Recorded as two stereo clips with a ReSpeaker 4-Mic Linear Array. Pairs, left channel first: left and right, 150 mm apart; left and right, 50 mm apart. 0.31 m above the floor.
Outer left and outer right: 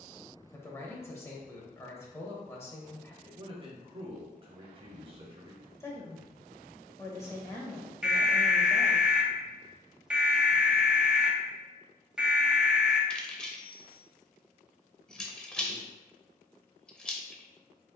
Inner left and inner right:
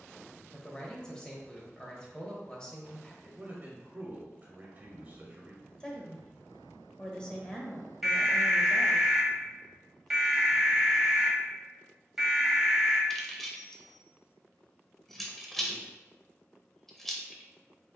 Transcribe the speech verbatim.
But the writings of Saint Luke are as full of blessing and It would have been cruel to refuse such a request. Certainly. Or the same animal without any regard.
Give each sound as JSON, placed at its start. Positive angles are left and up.
{"t": 0.5, "sound": "a man speaking", "side_deg": 15, "distance_m": 1.0}
{"t": 3.2, "sound": "a man speaking", "side_deg": -35, "distance_m": 1.1}
{"t": 5.8, "sound": "a woman speaking", "side_deg": 15, "distance_m": 0.9}
{"t": 8.0, "sound": "an alarm", "side_deg": -5, "distance_m": 1.3}
{"t": 13.1, "sound": "keys jangling", "side_deg": 5, "distance_m": 0.6}